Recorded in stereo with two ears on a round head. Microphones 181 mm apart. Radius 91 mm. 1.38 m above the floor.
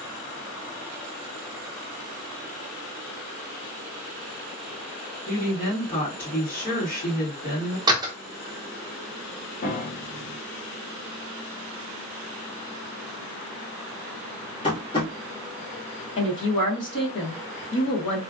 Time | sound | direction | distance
5.3 | a woman speaking | 40° left (ahead or behind) | 2.0 m
7.9 | a door slam | 20° right (ahead or behind) | 0.6 m
9.6 | a piano | 45° left (ahead or behind) | 0.8 m
14.6 | tapping | 25° left (ahead or behind) | 1.4 m
16.2 | a woman speaking | 60° left (ahead or behind) | 1.4 m